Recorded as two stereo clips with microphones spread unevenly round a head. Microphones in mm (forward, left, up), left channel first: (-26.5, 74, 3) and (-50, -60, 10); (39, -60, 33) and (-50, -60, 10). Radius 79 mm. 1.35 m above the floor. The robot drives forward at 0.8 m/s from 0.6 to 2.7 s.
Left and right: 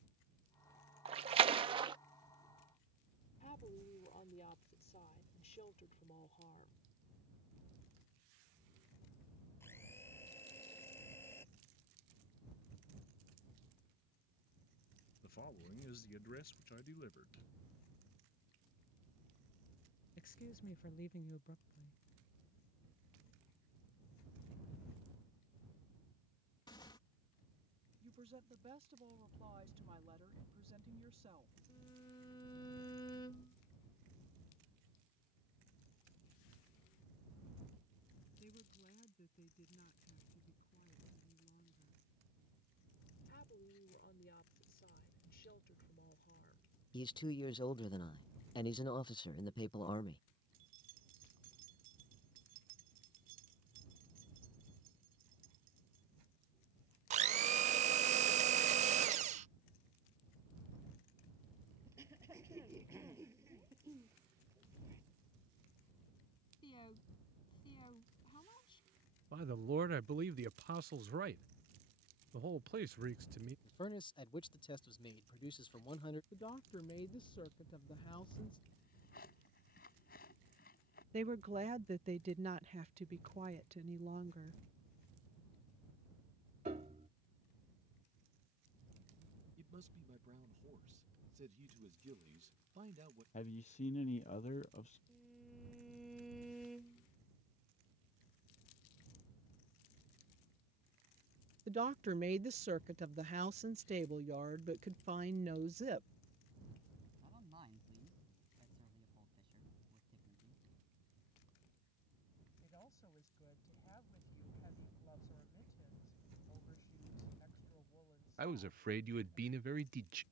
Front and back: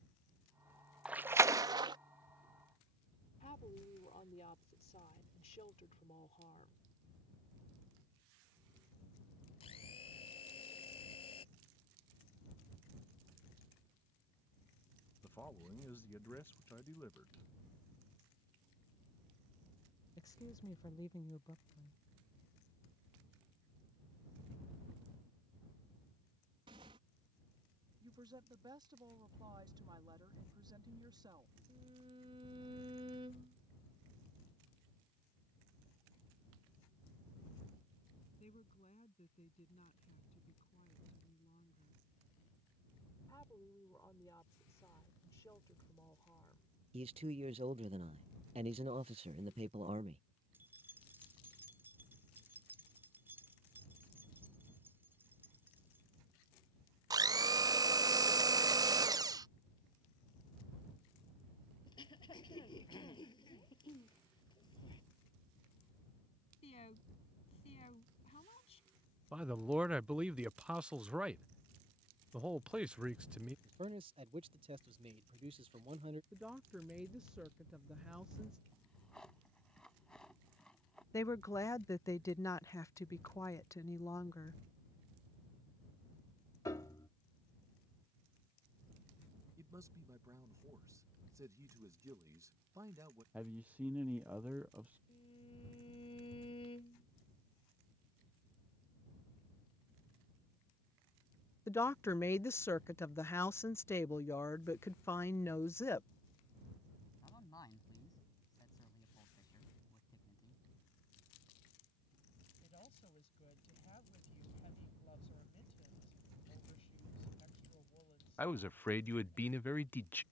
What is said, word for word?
Happily, we were on the opposite side and sheltered from all harm. The following is the address which I delivered. Excuse me for leaving you abruptly. You present the best of all replies to my letter in presenting yourself. They were glad that they did not have to be quiet any longer. Happily, we were on the opposite side and sheltered from all harm. He's two years older than I, and he's an officer in the Papal Army. Theo, Theo, how much? By the Lord, I believe the apostle's right. The whole place reeks to me. The furnace at which the test was made produces from one hundred... The doctor made the circuit of the house and... They were glad that they did not have to be quiet any longer. It must be my brown horse, said he to his gillies. Find out what... Have you seen any other of... The doctor made the circuit of the house and stable yard, but could find no Zip. Not on mine, please, said Sir Leopold Fisher, with dignity. It also is good to have with you heavy gloves or mittens, overshoes, extra woolen... I was afraid you had been a very dig...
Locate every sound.
1.1 s a splash: 90° right; by 2.0 s 145° right
3.4 s a woman speaking: 30° left
9.6 s a blender: 5° left
15.2 s a man speaking: 70° left
20.2 s a woman speaking: 65° left
26.7 s tearing paper: 135° left
28.0 s a woman speaking: 145° right
31.7 s a violin: 140° left
38.4 s a woman speaking: 35° left
43.3 s a woman speaking: 70° left
46.9 s a man speaking: 135° left
50.5 s keys jangling: 110° right
57.1 s a blender: 135° right
61.9 s throat clearing: 25° right
66.6 s a woman speaking: 15° left
69.3 s a man speaking: 100° right
73.7 s a man speaking: 135° left
76.3 s a woman speaking: 115° left
78.7 s a drawer: 80° left
81.1 s a woman speaking: 50° right
86.7 s a piano: 45° right
89.6 s a man speaking: 130° right
93.3 s a man speaking: 110° left
95.1 s a violin: 10° right
101.7 s a woman speaking: 55° right
107.2 s a man speaking: 40° right
112.6 s a woman speaking: 10° left
118.4 s a man speaking: 70° right